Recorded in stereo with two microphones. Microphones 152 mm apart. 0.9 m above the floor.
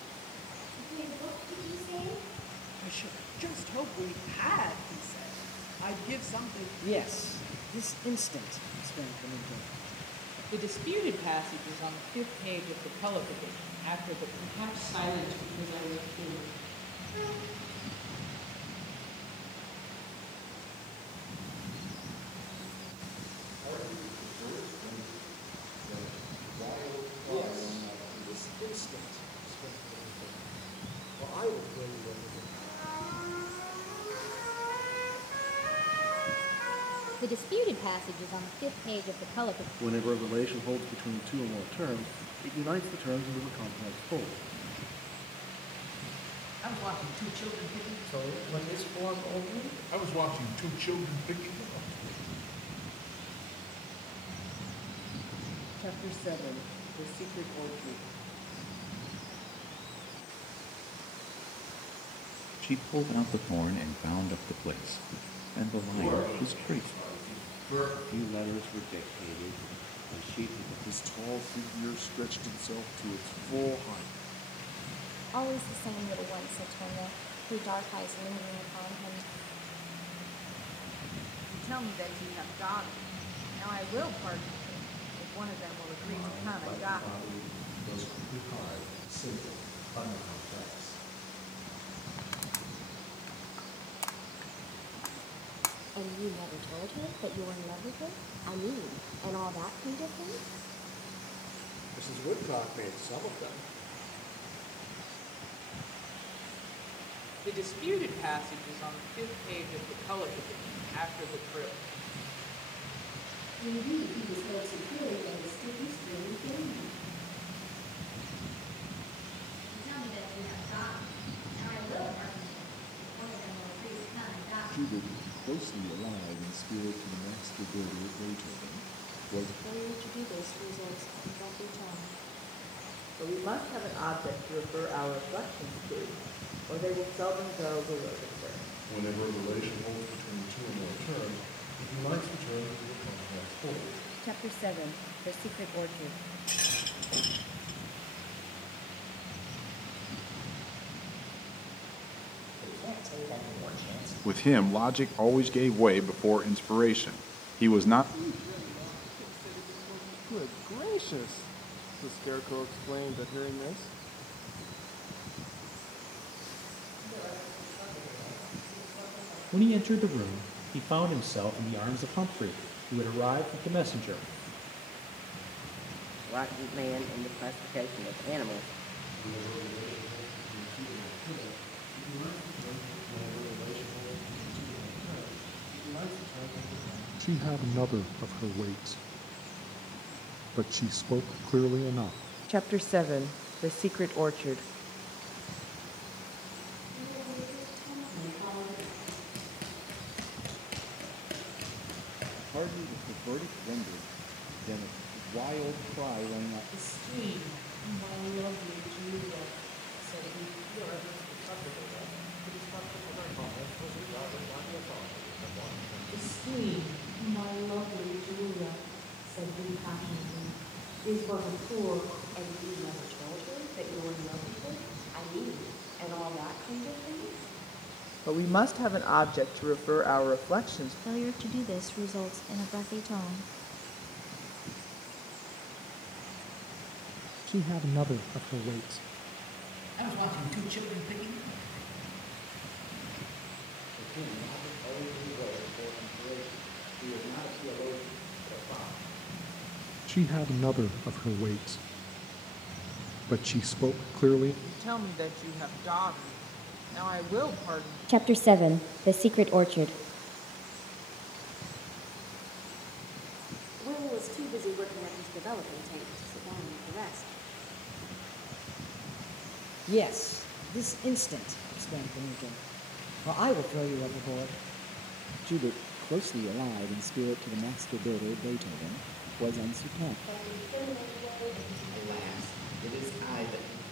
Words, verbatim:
You book, did you say? I should just hope we had, he said. I'd give something. Yes, this instant, exclaimed Benito. The disputed passage is on the fifth page of the Pelican edition, after the perhaps silence because I was through. The disputed passage is on the fifth page of the Pelican. Whenever a relation holds between two or more terms, it unites the terms into a complex whole. I was watching two children picking. So what is form only? I was watching two children picking. Chapter seven, The Secret Orchard. She pulled out the thorn and bound up the place, and the lion was traced. A few letters were dictated, and she, his tall figure stretched himself to its full height. Always the same little one, said Tonga, her dark eyes lingering upon him. You tell me that you have daughters. Now I will pardon you, if one of them will agree to come and adopt you. Was hard, simple, uncomplex. And you never told her that you were in love with her? I mean, and all that kind of thing? Missus Woodcock made some of them. The disputed passage is on the fifth page of the Pelican edition, after the trip. Indeed, he was so secure that his students really came. You tell me that you have daughters. Now I will pardon you. One of them will agree to come and adopt you. Closely allied in spirit to the master builder of Beethoven, was required to do this results in Doctor Tom. But we must have an object to refer our reflections to, or they will seldom go below the term. Whenever a relation holds between two or more terms, it unites the terms into a complex whole. Chapter seven, The Secret Orchard. With him, logic always gave way before inspiration. He was not... Good gracious! The Scarecrow exclaimed at hearing this. When he entered the room, he found himself in the arms of Humphrey, who had arrived with the messenger. Enlightened man in the classification of animals. She had another of her weight, but she spoke clearly enough. Chapter seven, The Secret Orchard. Hardly was the verdict rendered, then a wild cry rang out. The stream, my lovely Julia, said he, you are the stream, my lovely Julia, said he passionately, is but a poor, and you never told her that you were in love with her? I mean, and all that kind of thing? But we must have an object to refer our reflections. Failure to do this results in a breathy tone. She had another of her weight. I was watching two children picking. The king always knew well for inspiration. He was not a theologian, but a father. She had another of her weight, but she spoke clearly. You tell me that you have daughters. Now I will pardon. Chapter seven, The Secret Orchard. Will was too busy working at his developing tank to sit down with the rest. Yes, this instant, exclaimed Benito. Well, I will throw you overboard. Judith, closely allied in spirit to the master builder Beethoven, was unsurpassed. Alas, it is I that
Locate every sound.
0.8 s a woman speaking: 40° right (ahead or behind), 9.5 m
2.8 s a woman speaking: 60° left (ahead or behind), 1.8 m
6.8 s a man speaking: 50° left (ahead or behind), 1.1 m
10.5 s a woman speaking: 50° right (ahead or behind), 1.4 m
14.4 s a woman speaking: 35° right (ahead or behind), 9 m
17.1 s a flute: 80° right, 5 m
23.6 s a man speaking: 80° right, 4.5 m
27.2 s a man speaking: 40° left (ahead or behind), 3 m
32.5 s a trumpet: 85° left, 4.5 m
37.2 s a woman speaking: 35° left (ahead or behind), 0.7 m
39.8 s a man speaking: 10° right (ahead or behind), 1.4 m
46.6 s a man speaking: centre (ahead or behind), 6.5 m
48.1 s a man speaking: 35° left (ahead or behind), 4 m
49.9 s a man speaking: 75° left (ahead or behind), 2.5 m
55.8 s a woman speaking: 70° left (ahead or behind), 1.9 m
62.6 s a man speaking: 60° left (ahead or behind), 1.2 m
65.9 s a man speaking: 80° left, 9 m
67.9 s a man speaking: 55° left (ahead or behind), 1.4 m
70.8 s a man speaking: 40° left (ahead or behind), 1.1 m
75.3 s a woman speaking: 30° left (ahead or behind), 1.6 m
81.5 s a woman speaking: 15° right (ahead or behind), 1.5 m
86.0 s a man speaking: 45° left (ahead or behind), 5.5 m
92.2 s crushing: 20° left (ahead or behind), 0.5 m
96.0 s a woman speaking: 25° right (ahead or behind), 1.1 m
102.0 s a man speaking: 60° left (ahead or behind), 2.5 m
107.5 s a woman speaking: 5° left (ahead or behind), 3 m
113.6 s a woman speaking: 70° left (ahead or behind), 9 m
119.7 s a woman speaking: 60° left (ahead or behind), 7 m
124.7 s a man speaking: 60° left (ahead or behind), 1.5 m
129.6 s a woman speaking: 50° left (ahead or behind), 3 m
133.2 s a woman speaking: 15° right (ahead or behind), 2.5 m
138.9 s a man speaking: 75° left (ahead or behind), 5 m
144.2 s a woman speaking: 75° left (ahead or behind), 1.1 m
146.5 s a rattle: 60° left (ahead or behind), 1.0 m
152.6 s a man speaking: 25° right (ahead or behind), 5.5 m
154.2 s a man speaking: 10° left (ahead or behind), 0.7 m
158.1 s a woman speaking: 60° right (ahead or behind), 1.9 m
160.3 s a man speaking: 30° left (ahead or behind), 0.9 m
167.0 s a man speaking: 50° right (ahead or behind), 5.5 m
169.5 s a man speaking: 45° right (ahead or behind), 1.2 m
176.3 s a man speaking: 15° right (ahead or behind), 1.5 m
179.2 s a man speaking: 85° left, 8 m
183.1 s a man speaking: 40° right (ahead or behind), 4.5 m
187.2 s a man speaking: 25° right (ahead or behind), 0.6 m
192.5 s a woman speaking: 5° right (ahead or behind), 0.7 m
196.9 s a woman speaking: 80° right, 7.5 m
198.8 s footsteps: 65° right (ahead or behind), 5.5 m; by 202.4 s 80° right, 6 m
202.5 s a man speaking: 50° right (ahead or behind), 0.9 m
206.7 s a woman speaking: 45° right (ahead or behind), 4.5 m
210.7 s a man speaking: 30° left (ahead or behind), 4 m
216.1 s a woman speaking: 20° right (ahead or behind), 4 m
222.3 s a woman speaking: 5° left (ahead or behind), 4.5 m
228.3 s a woman speaking: 25° left (ahead or behind), 0.9 m
231.1 s a woman speaking: 5° left (ahead or behind), 0.8 m
237.5 s a man speaking: 30° right (ahead or behind), 0.6 m
240.0 s a man speaking: 75° right (ahead or behind), 4 m
244.0 s a man speaking: 60° left (ahead or behind), 3.5 m
250.1 s a man speaking: centre (ahead or behind), 0.7 m
254.6 s a woman speaking: 25° right (ahead or behind), 1.1 m
258.1 s a woman speaking: 40° right (ahead or behind), 0.5 m
263.8 s a woman speaking: 20° right (ahead or behind), 3 m
269.9 s a man speaking: 45° left (ahead or behind), 1.3 m
275.5 s a man speaking: 45° right (ahead or behind), 0.5 m
280.3 s a woman speaking: 50° left (ahead or behind), 4.5 m
281.9 s a man speaking: 80° right, 4 m